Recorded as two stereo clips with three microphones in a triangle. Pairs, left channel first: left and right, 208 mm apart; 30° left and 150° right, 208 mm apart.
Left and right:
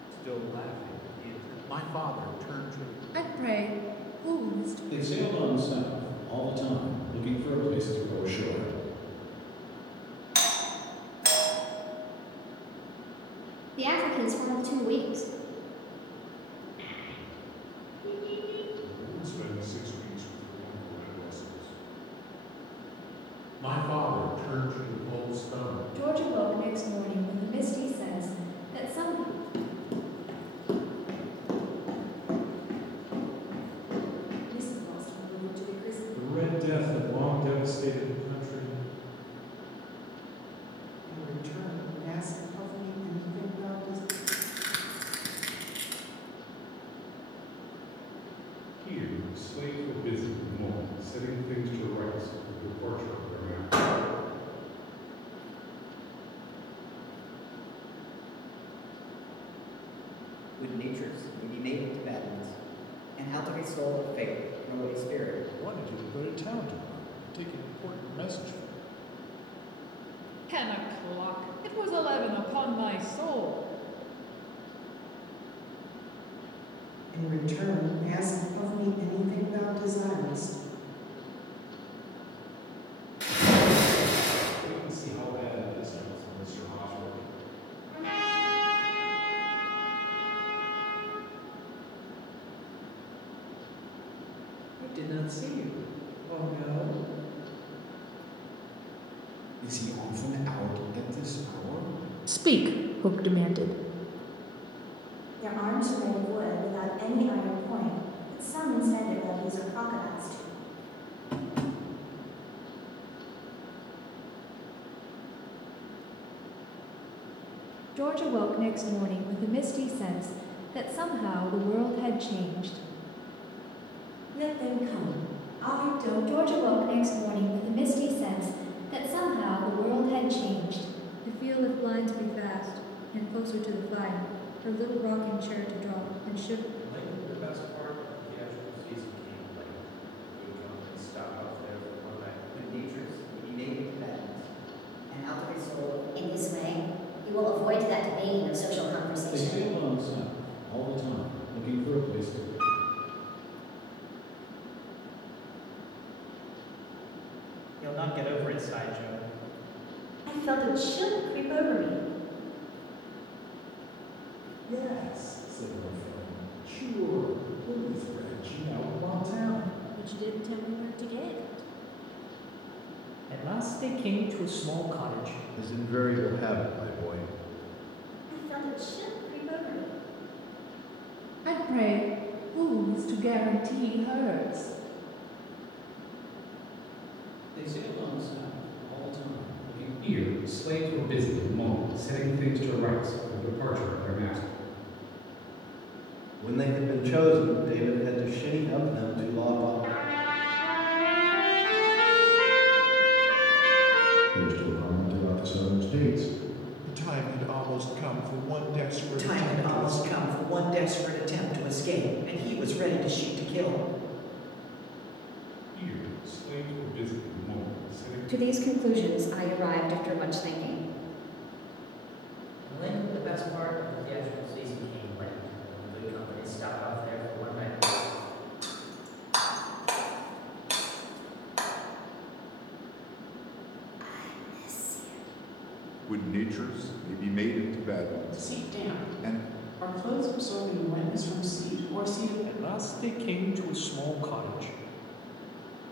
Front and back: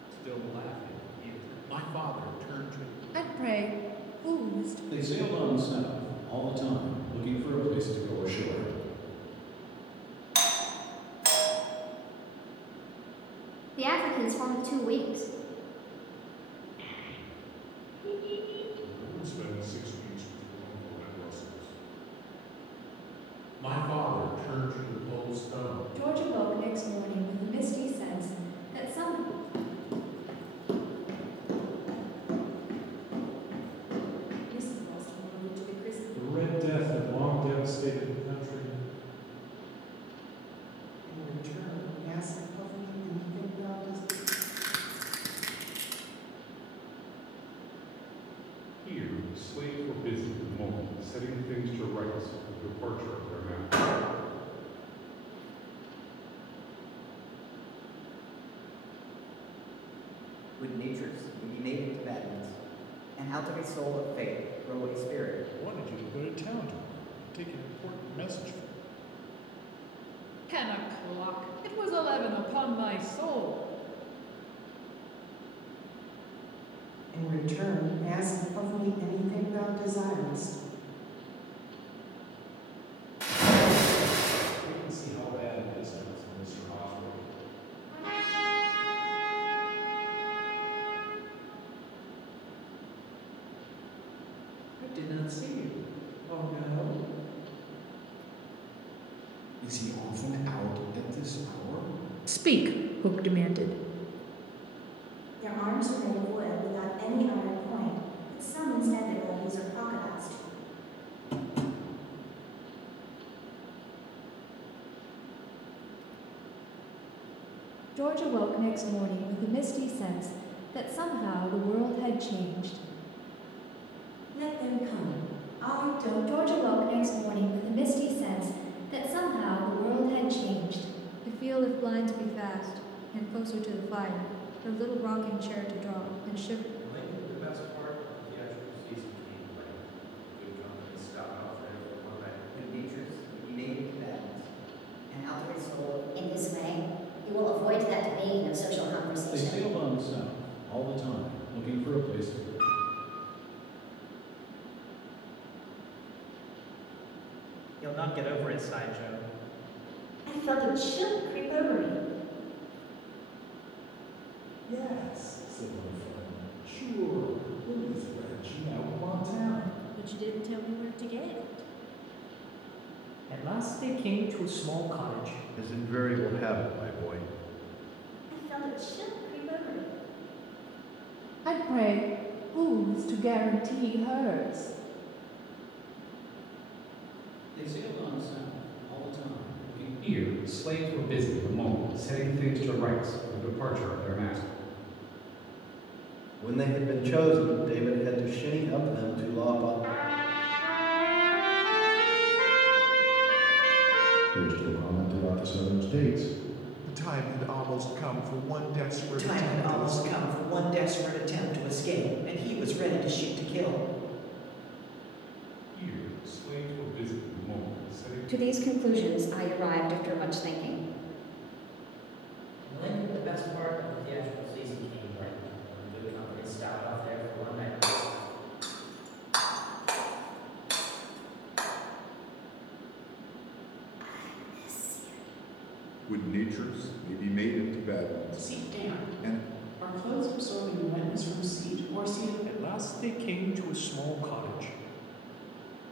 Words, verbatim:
Still laughing, he answered, my father turned to. And pray, who is to? They sailed on south all the time, looking for a place to go ashore. The Africans formed two wings. Spend six weeks with the uncle at Brussels. My father turned to the cold stone. George awoke next morning with a misty sense that some missiles were moved to the Christmas. The Red Death had long devastated the country. In return, massive puffing and heaving mountains. Here, slaves were busy with the moment, setting things to rights with the departure of their master. With natures may be made into badness, and how to be soul of faith, lowly spirit. I wanted you to go to town tomorrow and take an important message from me. Ten o'clock. It was eleven upon my soul. In return, ask of me anything thou desirest. We can see how bad it is from Mister Oswald. I did not see you. Oh no. Is he often out at this hour? Speak, Hook demanded. Their arms are made of wood without any iron point, but some instead of levees or crocodiles too. George awoke next morning with a misty sense that somehow the world had changed. Let them come. I don't. George awoke next morning with a misty sense that somehow the world had changed. The field of blinds be fast, and closer to the fire. Her little rocking chair to draw and shiver. Late the best part of the theatrical season came late. Good company stopped off there for one night. Good natures may be made into badness, and out of his soul. In this way, you will avoid that vein of social conversation. They sailed on south all the time, looking for a place to go. You'll not get over it, Sideshow. I felt a chill creep over me. Yes, said my friend. Sure, Louis Reggie out of Montana. But you didn't tell me where to get it. At last they came to a small cottage. As invariable habit, my boy. I felt a chill creep over me. And pray, who is to guarantee hers? They sailed on south all the time. Here, slaves were busy at the moment, setting things to rights for the departure of their master. When they had been chosen, David had to shinny up them to law. There's still a comment about the southern states. The time had almost come for one desperate the time attempt. had almost come for one desperate attempt to escape, and he was ready to shoot to kill. Here, slaves were busy at the moment, setting to these conclusions I arrived after much thinking. And then the best part of the theatrical season came when the good company stopped off there for one night. I miss you. Good natures may be made into bad ones. Sit down. And our clothes absorbing wetness from seed or seed. At last they came to a small cottage.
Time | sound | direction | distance
0.1 | a man speaking | 165° left | 1.2 m
1.7 | a man speaking | 165° left | 0.9 m
3.1 | a woman speaking | 110° right | 0.7 m
4.9 | a man speaking | 145° left | 1.9 m
10.3 | a doorbell | 120° right | 1.6 m
13.8 | a woman speaking | 50° right | 1.1 m
16.8 | a child speaking | 85° left | 1.1 m
18.8 | a man speaking | 160° left | 2 m
23.6 | a man speaking | 165° right | 3 m
25.9 | a woman speaking | 135° right | 2 m
29.3 | running footsteps | 90° left | 1.2 m
34.5 | a woman speaking | 155° left | 2 m
36.2 | a man speaking | 110° right | 1.2 m
41.1 | a woman speaking | 170° left | 2.5 m
44.1 | a crack | 75° right | 0.8 m
48.9 | a man speaking | 125° left | 1.9 m
53.7 | a door slam | 160° right | 1.6 m
60.6 | a man speaking | 135° left | 1.2 m
65.5 | a man speaking | 40° left | 0.7 m
70.5 | a woman speaking | 125° right | 0.8 m
77.1 | a woman speaking | 130° left | 2 m
83.2 | a splash | 105° left | 2.0 m
84.6 | a man speaking | 155° right | 2.5 m
87.9 | a trumpet | 150° left | 2 m
94.8 | a woman speaking | 120° right | 1.7 m
99.6 | a man speaking | 125° right | 1.4 m
102.3 | a woman speaking | 155° right | 0.5 m
105.4 | a woman speaking | 170° left | 3 m
111.3 | tapping | 15° left | 0.6 m
118.0 | a woman speaking | 10° right | 0.6 m
124.3 | a woman speaking | 125° right | 3 m
126.3 | a woman speaking | 145° right | 1.9 m
131.2 | a woman speaking | 120° left | 1.0 m
136.7 | a man speaking | 135° right | 2.5 m
142.5 | a man speaking | 145° right | 2.5 m
146.2 | a woman speaking | 120° right | 2 m
149.3 | a man speaking | 125° left | 1.0 m
152.6 | a piano | 150° right | 2.5 m
157.8 | a man speaking | 55° right | 1.2 m
160.3 | a woman speaking | 30° right | 1.4 m
164.7 | a man speaking | 115° right | 1.4 m
170.0 | a woman speaking | 125° right | 0.7 m
173.3 | a man speaking | 120° right | 0.7 m
175.6 | a man speaking | 100° left | 0.7 m
178.3 | a woman speaking | 155° left | 1.8 m
181.4 | a woman speaking | 80° right | 0.5 m
187.6 | a man speaking | 130° right | 2 m
190.0 | a man speaking | 115° left | 2 m
196.4 | a man speaking | 60° right | 1.3 m
199.8 | a trumpet | 155° left | 2.0 m
204.3 | a man speaking | 75° left | 1.5 m
206.9 | a man speaking | 85° right | 0.7 m
209.1 | a man speaking | 115° right | 1.7 m
215.8 | a man speaking | 140° left | 2.5 m
218.3 | a woman speaking | 120° right | 1.3 m
222.7 | a man speaking | 165° left | 3 m
227.8 | hammering | 140° right | 1.0 m
234.0 | whispering | 130° right | 2 m
236.1 | a man speaking | 5° left | 0.6 m
238.4 | a woman speaking | 165° left | 2 m
242.4 | a man speaking | 50° left | 0.7 m